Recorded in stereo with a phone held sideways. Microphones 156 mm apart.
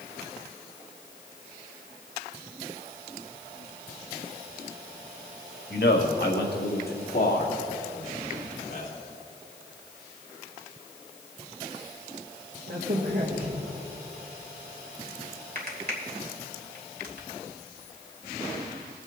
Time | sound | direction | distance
5.7 | a man speaking | 85° left | 1.7 m
12.7 | a crack | 65° right (ahead or behind) | 2.5 m